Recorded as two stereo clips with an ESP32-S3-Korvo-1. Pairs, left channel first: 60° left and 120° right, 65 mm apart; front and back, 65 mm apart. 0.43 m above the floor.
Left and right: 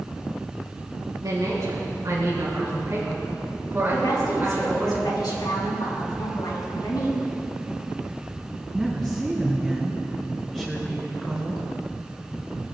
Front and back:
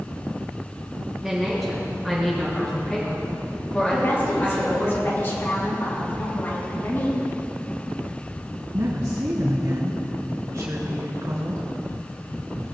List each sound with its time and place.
1.2 s a woman speaking: 100° right, 4 m; by 4.9 s 50° right, 4 m
3.9 s a woman speaking: 50° left, 4 m
8.7 s a woman speaking: 150° left, 4 m